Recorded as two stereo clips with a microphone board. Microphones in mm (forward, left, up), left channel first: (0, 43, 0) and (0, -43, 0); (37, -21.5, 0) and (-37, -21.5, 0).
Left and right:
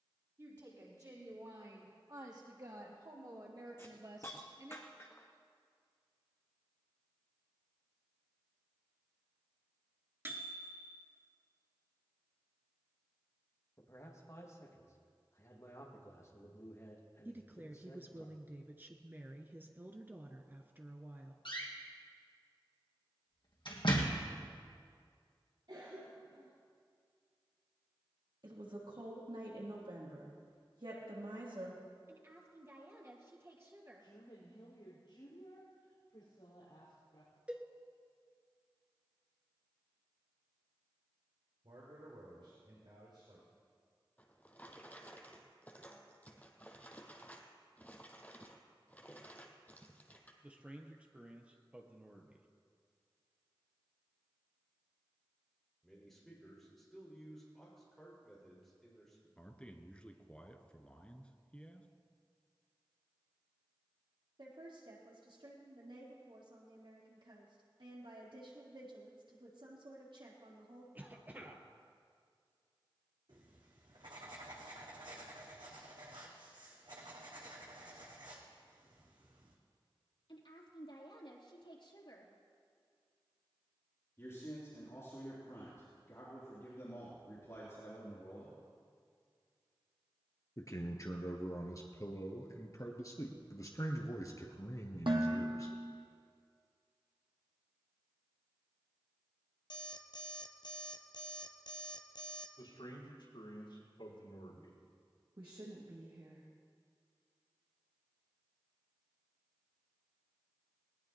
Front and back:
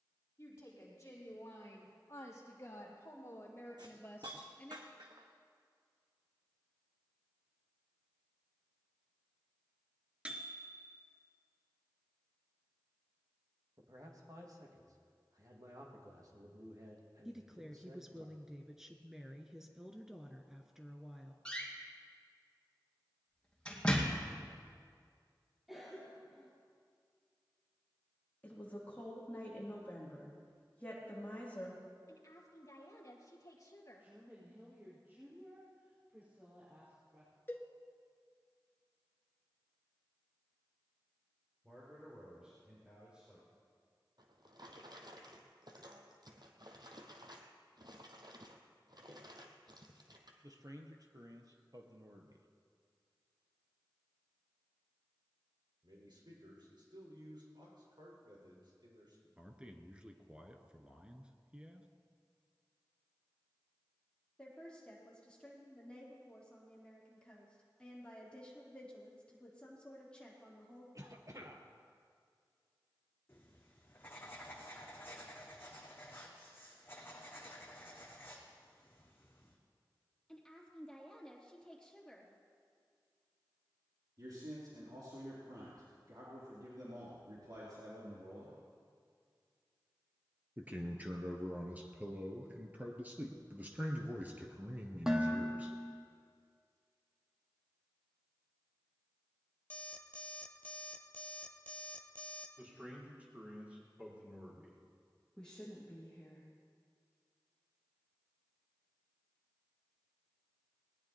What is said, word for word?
You take a genuine, honest to God, homo American bus, and it For perhaps five seconds I had my opera glass on the blue head and He a declared he was thin-set willing front. David should marry his elder daughter after a while. It was a cold night in November, yet the miser and asking Diana if she takes sugar. German Hilliard Junior? Priscilla asked breathlessly. Margaret arose and pouted slightly. The Strange Experience of Norby. Many speakers still use ox cart methods in their speech. Aren't they unusually quiet for lions? He asked. Their first step was to strengthen the naval force on the American coast, and by additional vigilance to put some sort of check on the whole thing. And asking Diana if she takes sugar. Your sins and also your crimes. God will forgive them all, replied Savonarola. The king turned over on his pillow and tried to sleep, but the strange voice kept ringing in his ears. The Strange Experience of the Norby. We shouldn't be here.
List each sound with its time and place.
0.4 s a woman speaking: 50° right, 7 m; by 4.8 s 70° right, 1.4 m
3.8 s a hiss: 150° left, 1.9 m
10.2 s a microwave: 120° right, 1.3 m
13.8 s a man speaking: 145° left, 3.5 m
17.2 s a woman speaking: 105° right, 1.1 m
21.4 s a door slam: 75° left, 2.5 m
25.7 s a cough: 90° right, 3.5 m
28.4 s a woman speaking: 70° right, 4.5 m
32.1 s a woman speaking: 35° right, 3 m
34.0 s a woman speaking: 115° left, 5 m
37.5 s a cowbell: 30° right, 1.1 m
41.6 s a man speaking: 105° right, 4.5 m
44.2 s a drawer: 160° left, 1.6 m
50.4 s a man speaking: 160° right, 2.0 m
55.8 s a man speaking: 175° left, 6.5 m
59.4 s a man speaking: 135° left, 1.3 m
64.4 s a woman speaking: 75° right, 4 m
71.0 s a cough: 155° right, 2.0 m
73.3 s writing: 65° right, 3 m
80.3 s a woman speaking: 80° left, 3.5 m
84.2 s a man speaking: 145° left, 4.5 m
90.6 s a man speaking: 120° left, 1.5 m
95.1 s dishes clattering: 100° right, 2.0 m
99.7 s an alarm clock: 70° left, 1.1 m
102.6 s a man speaking: 110° left, 5.5 m
105.4 s a woman speaking: 80° right, 4 m